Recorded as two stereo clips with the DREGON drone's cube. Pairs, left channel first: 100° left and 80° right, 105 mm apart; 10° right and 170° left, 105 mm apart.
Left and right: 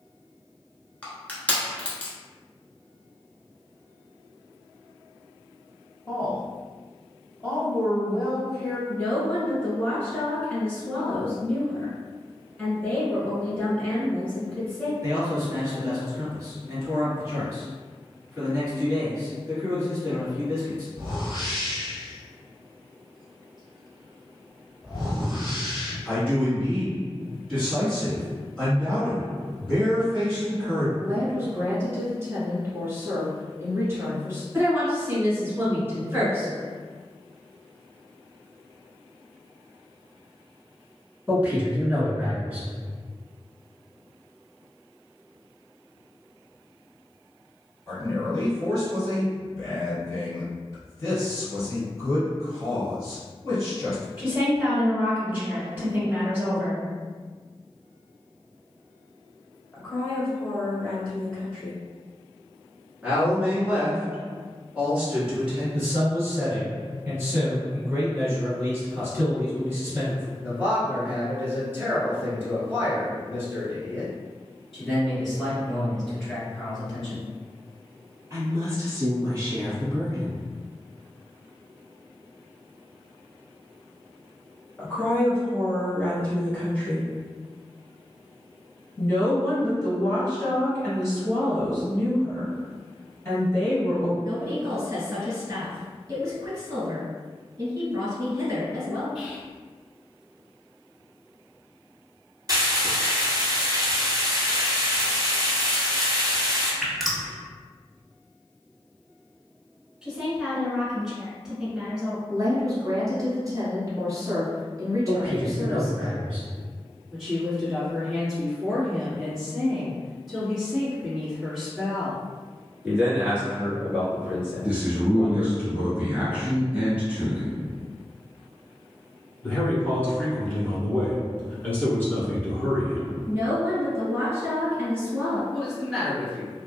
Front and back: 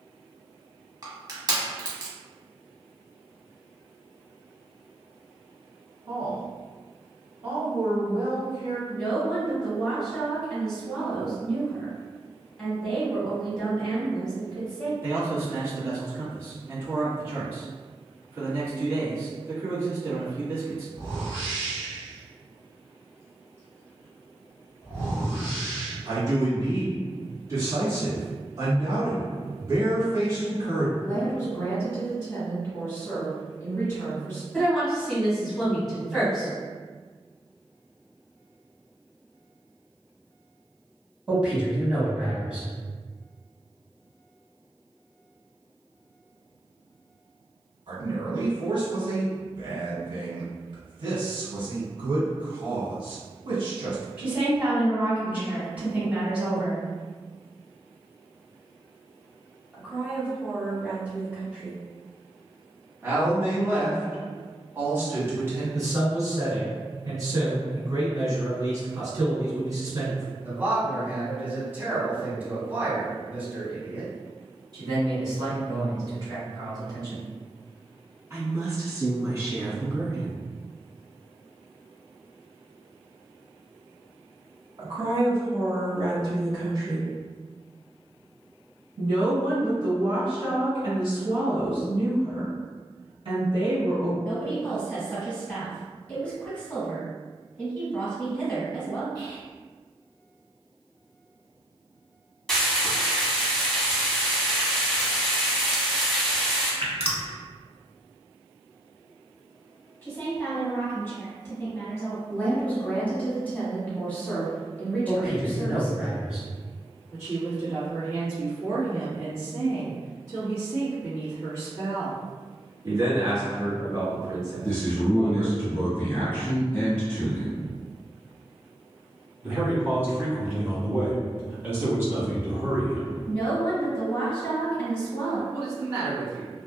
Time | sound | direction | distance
1.0 | crushing | 160° left | 0.9 m
6.1 | a woman speaking | 160° left | 1.9 m
8.9 | a woman speaking | 65° left | 1.4 m
15.0 | a man speaking | 140° right | 1.9 m
21.0 | a whoosh | 160° right | 1.7 m
26.1 | a man speaking | straight behind | 1.7 m
31.0 | a woman speaking | 45° right | 1.4 m
34.5 | a woman speaking | 95° right | 1.4 m
41.3 | a man speaking | 130° right | 1.0 m
47.9 | a man speaking | 150° left | 1.9 m
54.2 | a woman speaking | 130° right | 1.8 m
59.7 | a woman speaking | 120° left | 1.1 m
63.0 | a woman speaking | 150° right | 1.3 m
65.7 | a man speaking | 145° right | 2.0 m
70.4 | a man speaking | 130° right | 1.3 m
74.7 | a man speaking | 170° right | 1.9 m
78.3 | a woman speaking | 135° right | 1.7 m
84.8 | a woman speaking | 165° left | 1.5 m
89.0 | a woman speaking | 155° left | 1.9 m
94.2 | a woman speaking | 80° right | 1.7 m
99.2 | whispering | 165° right | 1.3 m
102.5 | frying | 95° right | 0.8 m
106.8 | dripping | 170° right | 0.5 m
110.0 | a woman speaking | 5° right | 1.0 m
112.3 | a woman speaking | 75° right | 1.2 m
115.1 | a man speaking | 135° right | 1.2 m
117.1 | a woman speaking | 165° right | 1.8 m
122.8 | a man speaking | 160° right | 1.7 m
124.6 | a man speaking | 30° right | 1.1 m
129.4 | a man speaking | 140° left | 1.0 m
133.3 | a woman speaking | 45° right | 1.2 m
135.5 | a man speaking | 165° right | 1.7 m